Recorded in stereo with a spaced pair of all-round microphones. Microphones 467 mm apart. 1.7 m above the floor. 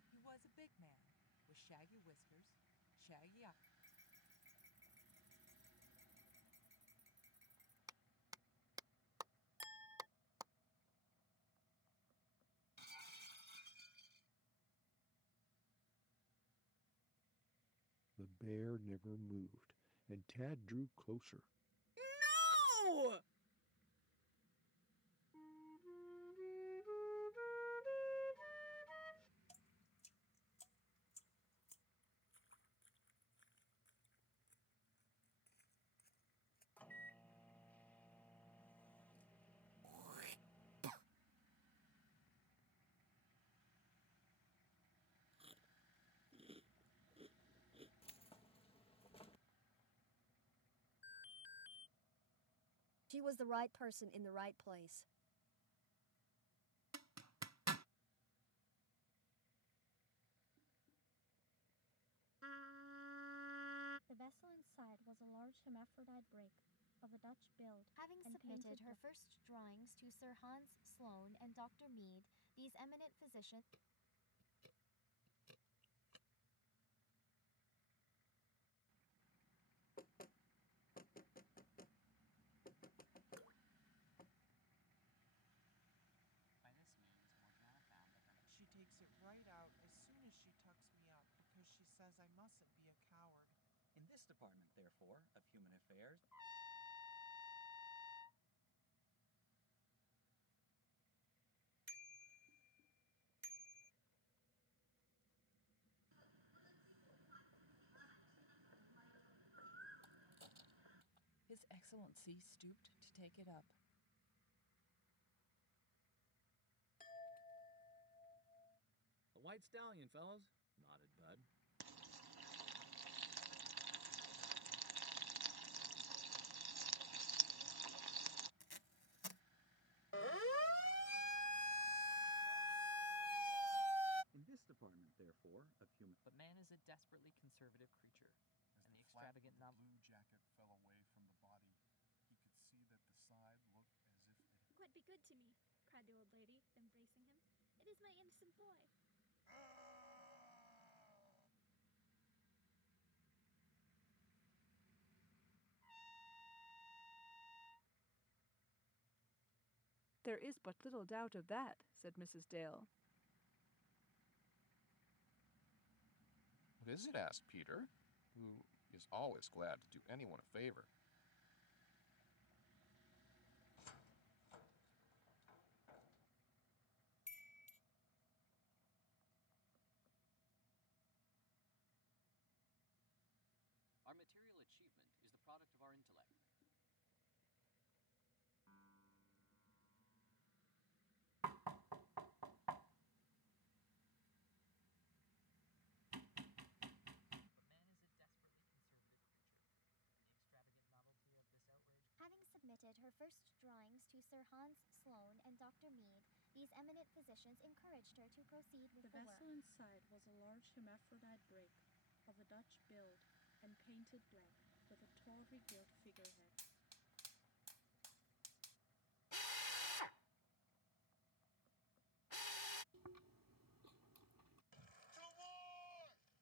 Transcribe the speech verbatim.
He was a big man with shaggy whiskers, shaggy eyes. The bear never moved, and Tad drew closer. No! She was the right person in the right place. The vessel inside was a large hermaphrodite brig of a Dutch build. Having submitted her first drawings to Sir Hans Sloane and Doctor Mead, these eminent physicians... She takes it right out as soon as she tucks me up because she says I mustn't be a coward. In this department, therefore, of human affairs, His Excellency stooped to take it up. A white stallion, fellows, nodded Bud. In this department, therefore, of human... But man is a desperately conservative creature. As and the, the extravagant flap of the blue jacket fell away from the body, he could see that the side looked as if it... What be good to me, cried the old lady, embracing him. It is my innocent boy. There is but little doubt of that, said Missus Dale. What is it? Asked Peter, who is always glad to do anyone a favor. Our material achievement is the product of our intellect. Having submitted her first drawings to Sir Hans Sloane and Doctor Mead, these eminent physicians encouraged her to proceed with the, the work. The vessel inside was a large hermaphrodite brig of a Dutch build and painted black with a tawdry gilt figurehead.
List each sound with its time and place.
0.1 s a woman speaking: 60° left (ahead or behind)
3.6 s cutlery clinking: 50° right (ahead or behind)
7.9 s a clap: 10° right (ahead or behind)
9.6 s a clink: 70° right (ahead or behind)
12.8 s breaking glass: 85° right
18.2 s a man speaking: centre (ahead or behind)
22.0 s a shout: 25° right (ahead or behind)
25.3 s a flute: centre (ahead or behind)
29.5 s dripping: 15° left (ahead or behind)
32.0 s footsteps: 25° left (ahead or behind); by 36.7 s 20° left (ahead or behind)
36.8 s a microwave: 5° left (ahead or behind)
39.8 s throat clearing: 60° right (ahead or behind)
45.3 s chewing: 10° right (ahead or behind)
48.0 s keys jangling: 10° left (ahead or behind)
51.0 s an alarm: 60° left (ahead or behind)
53.1 s a woman speaking: 65° right (ahead or behind)
56.9 s a zipper: 35° right (ahead or behind)
62.4 s a trumpet: 30° right (ahead or behind)
64.1 s a woman speaking: 85° right
68.0 s a woman speaking: 50° left (ahead or behind)
73.7 s ticking: 35° right (ahead or behind)
80.0 s knocking: 20° left (ahead or behind)
83.4 s dripping: 35° right (ahead or behind)
86.6 s a man speaking: 60° right (ahead or behind)
88.5 s a woman speaking: 75° right (ahead or behind)
94.0 s a man speaking: 75° right (ahead or behind)
96.3 s a trumpet: 40° left (ahead or behind)
101.9 s a bicycle bell: 30° right (ahead or behind)
106.1 s a bird: 65° right (ahead or behind)
110.0 s a crack: 85° right
111.5 s a woman speaking: 75° left (ahead or behind)
117.0 s a chime: 15° left (ahead or behind)
119.3 s a man speaking: 25° right (ahead or behind)
121.8 s frying: 55° right (ahead or behind)
128.6 s tape being pulled: 50° left (ahead or behind)
130.1 s a siren: 25° left (ahead or behind); by 134.2 s 65° left (ahead or behind)
134.3 s a man speaking: 30° right (ahead or behind)
136.2 s a man speaking: 60° left (ahead or behind)
138.8 s a man speaking: 75° right (ahead or behind)
144.8 s a woman speaking: 25° right (ahead or behind)
149.5 s a shout: 80° left
155.8 s a trumpet: 55° left (ahead or behind)
160.2 s a woman speaking: 5° left (ahead or behind)
166.8 s a man speaking: 70° left (ahead or behind)
173.8 s a cupboard door: 80° left
177.3 s a chime: 15° left (ahead or behind)
184.1 s a man speaking: 65° right (ahead or behind)
188.7 s a piano: 30° right (ahead or behind)
191.4 s knocking: 50° right (ahead or behind)
197.6 s a man speaking: 50° left (ahead or behind)
202.2 s a woman speaking: 75° right (ahead or behind)
209.0 s a woman speaking: 20° left (ahead or behind)
215.7 s a pop: 60° right (ahead or behind)
219.3 s a drill: 70° left (ahead or behind)
222.9 s chewing: 45° right (ahead or behind)
224.7 s a shout: 75° right (ahead or behind)